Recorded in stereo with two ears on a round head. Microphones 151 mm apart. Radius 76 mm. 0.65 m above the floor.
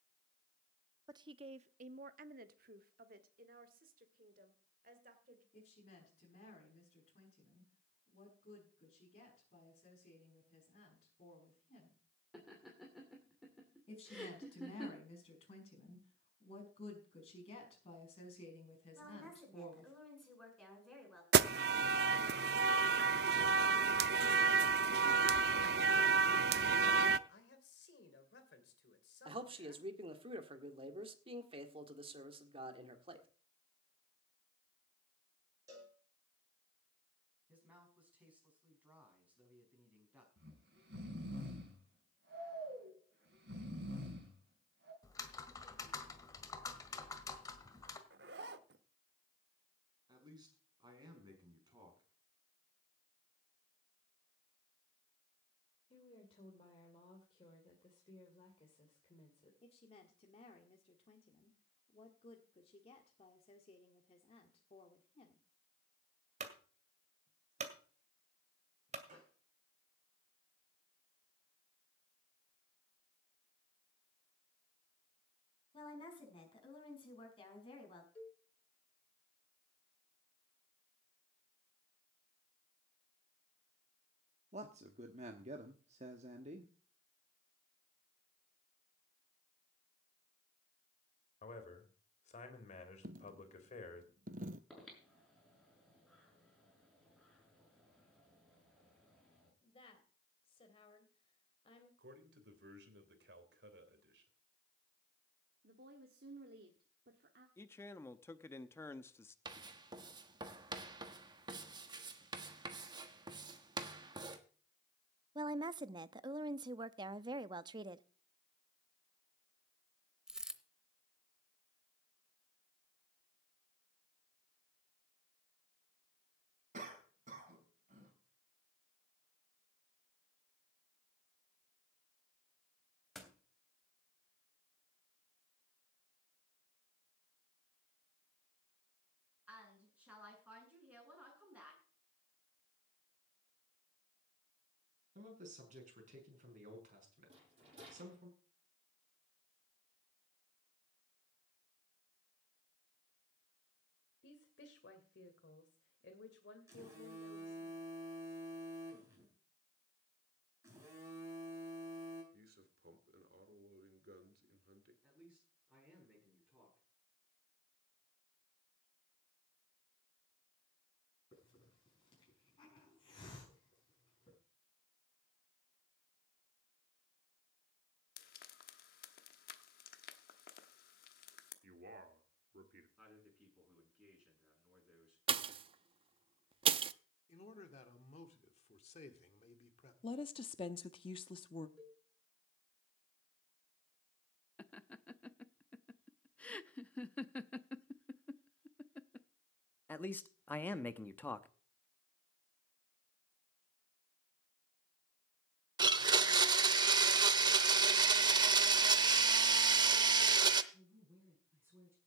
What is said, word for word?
But he gave a more eminent proof of it in our sister kingdom, as Doctor If she meant to marry Mister Twentyman, what good could she get by associating with his aunt or with him? If she meant to marry Mister Twentyman, what good could she get by associating with his well, aunt? Well, I must admit, or the Ullerans who work there are very well. I have seen a reference to it somewhere. I hope she is reaping the fruit of her good labors, being faithful to the service of God in her plate. His mouth was tastelessly dry, as though he had been eating duck. At least, I am making you talk. Here we are told by our law of cure that the sphere of Lachesis commences. If she meant to marry Mister Twentyman, what good could she get by associating with his aunt or with him? Well, I must admit, the Ullerans who work there are very well. Lots of good men get 'em, says Andy. However, Simon managed the public affairs. That, said Howard, I'm... According to the version of the Calcutta edition. The boy was soon relieved, but for hours... Each animal took it in turns to... Well, I must admit, the Ullerans who work there are very well treated. And shall I find you here when I come back? Some of the subjects were taken from the Old Testament. Some from... These fishwife vehicles, in which one feels one knows... Use of pump and auto-loading guns in hunting. At least, I am making you talk. You are, repeated. Neither the people who engage in them, nor those... In order that a motive for saving may be present. Let us dispense with useless work. At least, I am making you talk.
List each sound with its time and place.
1.1 s a woman speaking: 25° right (ahead or behind), 0.7 m; by 5.4 s 50° right (ahead or behind), 2.5 m
5.5 s a woman speaking: 45° left (ahead or behind), 6.5 m
12.3 s laughter: centre (ahead or behind), 2.5 m
13.9 s a woman speaking: 35° left (ahead or behind), 5.5 m
18.9 s a woman speaking: centre (ahead or behind), 8 m
21.3 s an alarm: 65° right (ahead or behind), 0.6 m
27.3 s a man speaking: 70° left (ahead or behind), 3 m
29.2 s a man speaking: 35° right (ahead or behind), 1.8 m
35.7 s a cowbell: 20° right (ahead or behind), 5 m
37.5 s a man speaking: 10° right (ahead or behind), 5.5 m
40.4 s snoring: 70° right (ahead or behind), 4.5 m
45.0 s typing on a keyboard: 20° left (ahead or behind), 1.8 m
48.1 s a zipper: 65° right (ahead or behind), 0.9 m
50.1 s a man speaking: 25° right (ahead or behind), 5.5 m
55.9 s a woman speaking: 30° left (ahead or behind), 2.5 m
59.6 s a woman speaking: 35° left (ahead or behind), 1.6 m
66.4 s a clunk: 40° right (ahead or behind), 1.9 m
69.1 s a gunshot: 45° right (ahead or behind), 9.5 m
75.7 s a woman speaking: 30° left (ahead or behind), 5 m
78.2 s a cowbell: 10° left (ahead or behind), 3.5 m
84.5 s a man speaking: 40° right (ahead or behind), 1.1 m
91.4 s a man speaking: 45° left (ahead or behind), 3.5 m
93.0 s a dropped coin: 50° right (ahead or behind), 0.9 m
94.7 s breathing: centre (ahead or behind), 7 m
99.6 s a woman speaking: 30° left (ahead or behind), 3.5 m
102.0 s a man speaking: 70° right (ahead or behind), 3.5 m
105.6 s a woman speaking: 60° right (ahead or behind), 1.5 m
107.6 s a man speaking: 15° left (ahead or behind), 0.7 m
109.5 s writing: 25° right (ahead or behind), 1.3 m
115.3 s a woman speaking: 25° right (ahead or behind), 0.5 m
120.3 s a dropped coin: 5° right (ahead or behind), 0.7 m
126.7 s a cough: 50° right (ahead or behind), 7 m
133.2 s a door slam: centre (ahead or behind), 3 m
139.5 s a woman speaking: 10° right (ahead or behind), 8.5 m
145.2 s a man speaking: 50° right (ahead or behind), 6 m
147.3 s a rattle: 40° right (ahead or behind), 10 m
154.2 s a woman speaking: 75° left (ahead or behind), 2.5 m
156.7 s a phone buzzing: 15° right (ahead or behind), 4.5 m
162.3 s a man speaking: 60° right (ahead or behind), 2.5 m
165.0 s a man speaking: 5° right (ahead or behind), 9 m
171.3 s a hiss: 30° left (ahead or behind), 5.5 m
178.2 s frying: 55° left (ahead or behind), 1.1 m
181.6 s a man speaking: 60° right (ahead or behind), 2 m
183.0 s a man speaking: 5° right (ahead or behind), 8.5 m
185.3 s a pop: 30° right (ahead or behind), 0.5 m
187.3 s a man speaking: 40° left (ahead or behind), 1.8 m
190.0 s a woman speaking: 30° left (ahead or behind), 0.7 m
191.8 s a cowbell: centre (ahead or behind), 6.5 m
194.6 s laughter: 10° left (ahead or behind), 0.5 m
199.9 s a man speaking: 10° left (ahead or behind), 0.7 m
205.8 s a blender: 25° right (ahead or behind), 0.8 m
210.7 s a woman speaking: 15° right (ahead or behind), 8 m